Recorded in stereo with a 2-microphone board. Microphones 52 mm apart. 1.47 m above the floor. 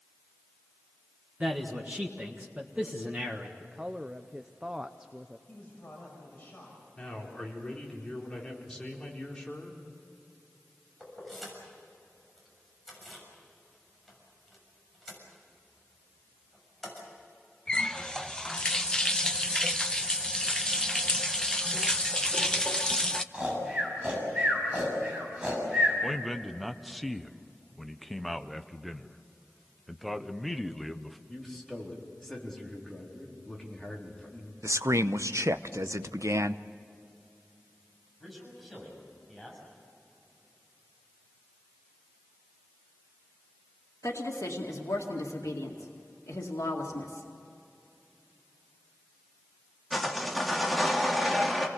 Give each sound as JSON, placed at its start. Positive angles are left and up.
{"t": 1.4, "sound": "a man speaking", "side_deg": -25, "distance_m": 1.5}
{"t": 3.6, "sound": "a woman speaking", "side_deg": -15, "distance_m": 0.7}
{"t": 5.5, "sound": "a man speaking", "side_deg": 35, "distance_m": 6.0}
{"t": 7.0, "sound": "a man speaking", "side_deg": 15, "distance_m": 4.0}
{"t": 11.0, "sound": "keys jangling", "side_deg": 5, "distance_m": 6.5}
{"t": 17.7, "sound": "a running tap", "side_deg": 15, "distance_m": 0.6}
{"t": 23.3, "sound": "snoring", "side_deg": -25, "distance_m": 7.0}
{"t": 26.0, "sound": "a man speaking", "side_deg": 5, "distance_m": 0.9}
{"t": 31.3, "sound": "a man speaking", "side_deg": 10, "distance_m": 4.0}
{"t": 34.6, "sound": "a man speaking", "side_deg": -70, "distance_m": 0.7}
{"t": 38.2, "sound": "a man speaking", "side_deg": 0, "distance_m": 7.5}
{"t": 44.0, "sound": "a woman speaking", "side_deg": 85, "distance_m": 2.0}
{"t": 49.9, "sound": "sawing", "side_deg": 0, "distance_m": 2.5}